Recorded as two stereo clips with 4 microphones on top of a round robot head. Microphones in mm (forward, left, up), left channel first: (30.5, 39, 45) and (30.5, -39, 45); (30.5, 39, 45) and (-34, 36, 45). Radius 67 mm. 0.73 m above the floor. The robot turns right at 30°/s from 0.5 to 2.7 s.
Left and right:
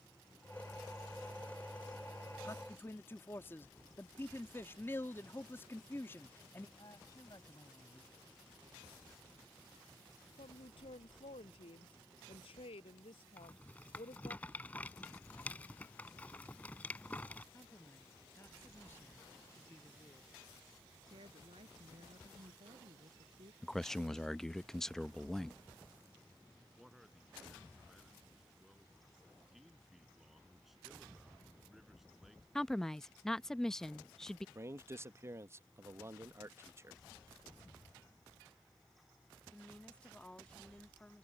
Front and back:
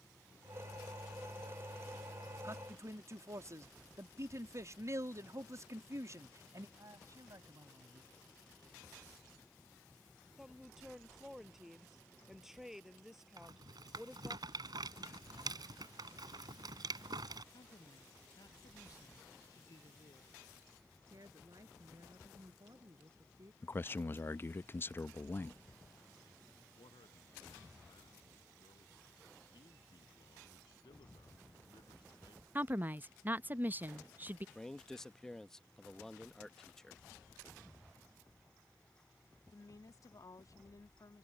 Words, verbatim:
Caught between the two forces, the beaten fish milled in hopeless confusion, and uh, some who turned Florentines and trade in this count would have got compromise, not submission, to be revered. Where the life and their other important with the truth. The question was argued at considerable length. Compromise, not submission, should be. Strange disappearance of a London art teacher. The meanest of all human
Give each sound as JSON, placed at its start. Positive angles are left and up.
{"t": 2.4, "sound": "a man speaking", "azimuth_deg": 145}
{"t": 6.8, "sound": "a man speaking", "azimuth_deg": 145}
{"t": 10.4, "sound": "a woman speaking", "azimuth_deg": 100}
{"t": 13.4, "sound": "a rattle", "azimuth_deg": 165}
{"t": 17.5, "sound": "a woman speaking", "azimuth_deg": 30}
{"t": 21.1, "sound": "a woman speaking", "azimuth_deg": -125}
{"t": 23.6, "sound": "a man speaking", "azimuth_deg": 10}
{"t": 26.8, "sound": "a man speaking", "azimuth_deg": 0}
{"t": 32.5, "sound": "a woman speaking", "azimuth_deg": 170}
{"t": 34.5, "sound": "a man speaking", "azimuth_deg": -75}
{"t": 39.5, "sound": "a woman speaking", "azimuth_deg": 15}